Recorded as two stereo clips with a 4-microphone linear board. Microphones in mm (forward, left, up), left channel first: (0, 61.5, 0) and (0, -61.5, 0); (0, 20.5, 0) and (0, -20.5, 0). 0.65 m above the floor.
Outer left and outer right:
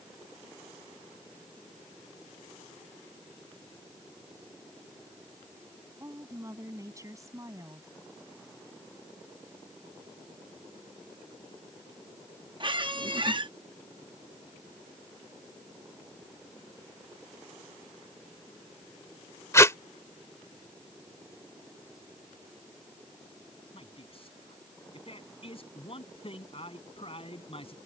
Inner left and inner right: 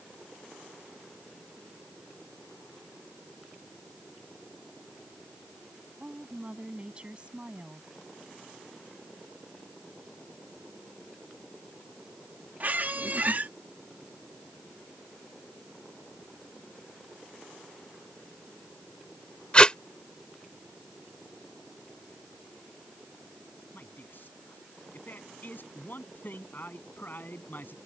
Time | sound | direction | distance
6.0 | a woman speaking | 25° right (ahead or behind) | ?
12.6 | a squeak | 40° right (ahead or behind) | ?
19.5 | tape being pulled | 25° left (ahead or behind) | ?
23.7 | a man speaking | 50° left (ahead or behind) | ?